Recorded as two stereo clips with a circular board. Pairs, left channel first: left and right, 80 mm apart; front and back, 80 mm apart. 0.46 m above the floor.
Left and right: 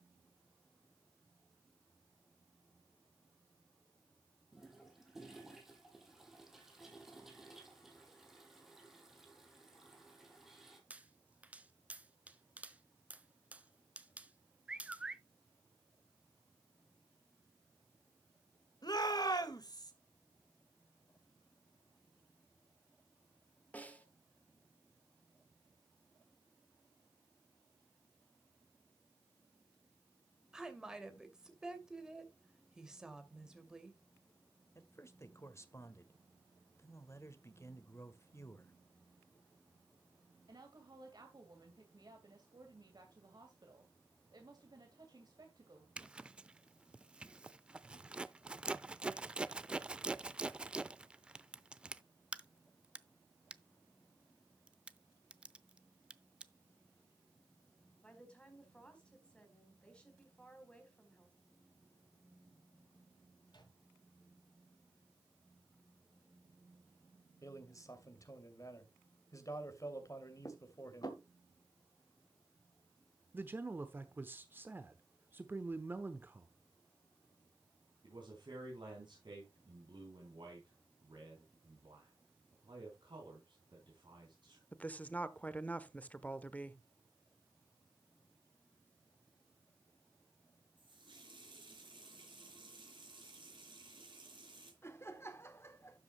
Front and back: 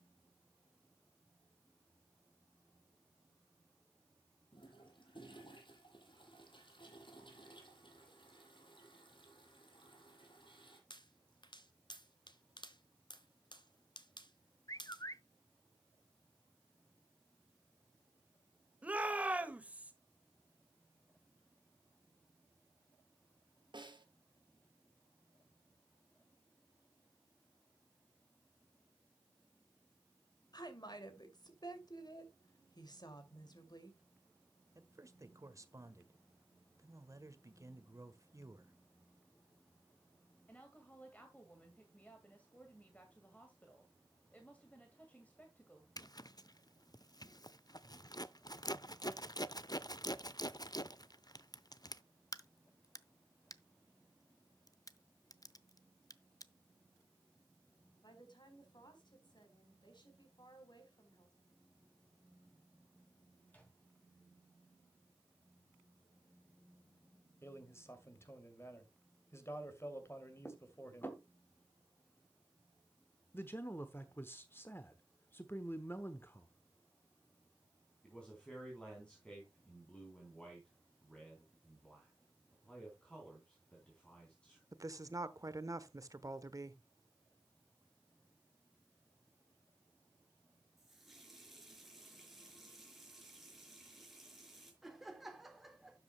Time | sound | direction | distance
4.5 | a toilet flushing | 5° right | 3 m
10.9 | a pop | 20° right | 0.9 m
14.7 | a bird | 15° right | 0.6 m
18.8 | a shout | 110° left | 1.8 m
23.7 | a snare drum | 160° left | 2.5 m
30.5 | a woman speaking | 10° right | 2.5 m
34.8 | a man speaking | 140° left | 1.3 m
40.5 | a woman speaking | 70° right | 2 m
46.0 | a zipper | 15° right | 0.5 m
52.3 | a crack | 20° right | 0.6 m
58.0 | a woman speaking | 15° left | 4 m
63.5 | a microwave | 70° left | 3.5 m
67.4 | a man speaking | 50° left | 2.5 m
70.5 | dishes clattering | 60° left | 1.7 m
73.3 | a man speaking | 45° right | 1.0 m
78.0 | a man speaking | 80° right | 3.5 m
84.7 | a woman speaking | 155° left | 1.1 m
90.8 | a running tap | 95° right | 4.5 m
94.8 | laughter | 95° left | 1.5 m